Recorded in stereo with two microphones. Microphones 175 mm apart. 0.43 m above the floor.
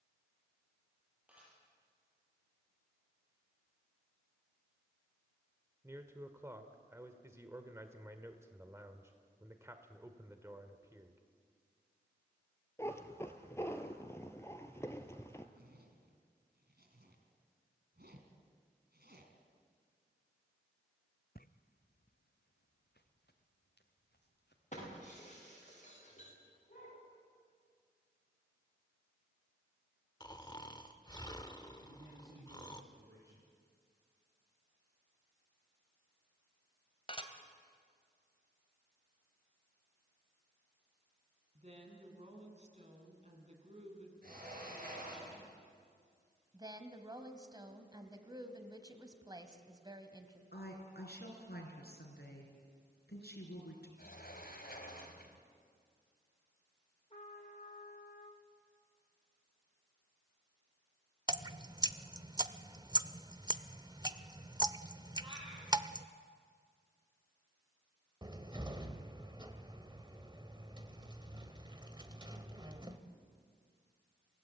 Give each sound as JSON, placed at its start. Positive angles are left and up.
{"t": 1.3, "sound": "dishes clattering", "side_deg": -10, "distance_m": 9.5}
{"t": 5.8, "sound": "a man speaking", "side_deg": -15, "distance_m": 1.5}
{"t": 12.8, "sound": "a cat meowing", "side_deg": 15, "distance_m": 1.7}
{"t": 15.6, "sound": "a zipper", "side_deg": -70, "distance_m": 3.0}
{"t": 21.4, "sound": "footsteps", "side_deg": 60, "distance_m": 1.0}
{"t": 24.7, "sound": "breaking glass", "side_deg": 45, "distance_m": 9.5}
{"t": 30.2, "sound": "snoring", "side_deg": 25, "distance_m": 1.1}
{"t": 31.8, "sound": "a man speaking", "side_deg": -80, "distance_m": 5.0}
{"t": 37.1, "sound": "dishes clattering", "side_deg": 30, "distance_m": 1.7}
{"t": 41.5, "sound": "a woman speaking", "side_deg": -40, "distance_m": 4.0}
{"t": 44.2, "sound": "a sliding door", "side_deg": -55, "distance_m": 7.5}
{"t": 46.5, "sound": "a woman speaking", "side_deg": -25, "distance_m": 2.0}
{"t": 50.5, "sound": "a woman speaking", "side_deg": 70, "distance_m": 5.0}
{"t": 54.0, "sound": "a sliding door", "side_deg": 60, "distance_m": 2.0}
{"t": 57.1, "sound": "a trumpet", "side_deg": 35, "distance_m": 4.5}
{"t": 61.3, "sound": "dripping", "side_deg": -25, "distance_m": 0.6}
{"t": 65.2, "sound": "a cat meowing", "side_deg": -30, "distance_m": 6.0}
{"t": 68.2, "sound": "a cupboard door", "side_deg": -25, "distance_m": 1.3}